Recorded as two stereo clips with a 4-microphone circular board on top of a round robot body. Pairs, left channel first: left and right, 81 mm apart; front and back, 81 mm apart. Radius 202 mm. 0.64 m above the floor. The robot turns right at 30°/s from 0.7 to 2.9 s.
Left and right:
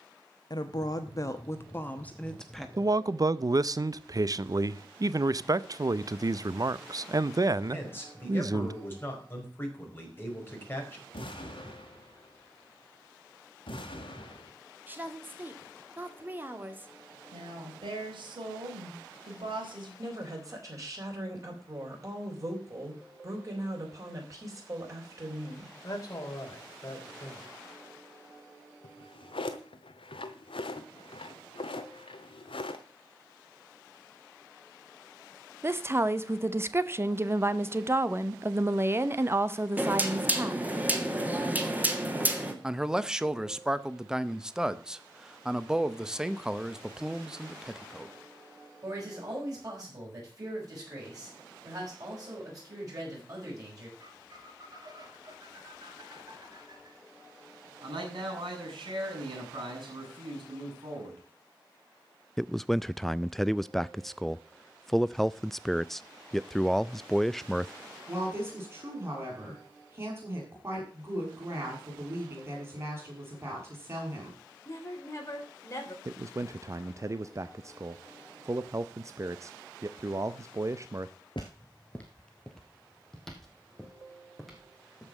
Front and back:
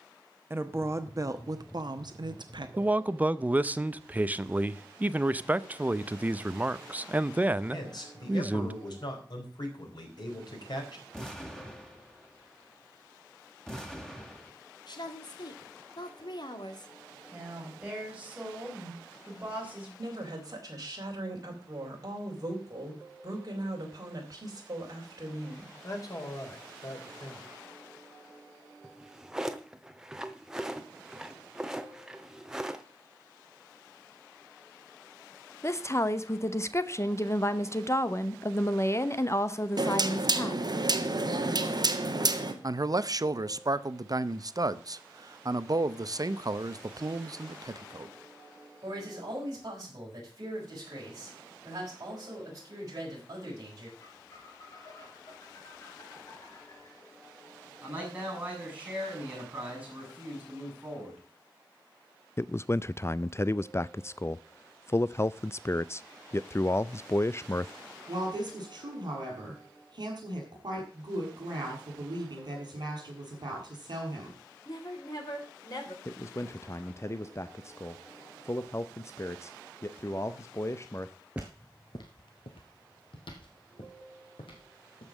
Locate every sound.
0.5 s a woman speaking: 120° left, 1.2 m; by 2.7 s straight behind, 1.2 m
2.8 s a man speaking: 120° right, 0.7 m; by 8.7 s 115° right, 0.7 m
7.7 s a man speaking: 30° left, 5 m
11.1 s an explosion: 80° left, 1.9 m
14.9 s a woman speaking: 25° right, 2 m
17.3 s a woman speaking: 110° right, 4.5 m
20.0 s a woman speaking: 140° right, 4 m
25.8 s a man speaking: 45° left, 4 m
28.8 s a drawer: 95° left, 0.7 m
35.6 s a woman speaking: 40° right, 1.1 m
39.8 s knocking: 155° right, 1.8 m
42.6 s a man speaking: 170° right, 1.0 m
48.8 s a man speaking: 135° right, 6 m
54.0 s a squeak: 50° right, 3 m
57.8 s a man speaking: 110° right, 7.5 m
62.4 s a man speaking: 5° left, 0.5 m
68.1 s a woman speaking: 150° right, 7 m
74.7 s a woman speaking: 35° left, 3.5 m
76.0 s a man speaking: 45° right, 0.7 m
81.3 s footsteps: 120° left, 0.6 m; by 85.0 s 5° left, 4 m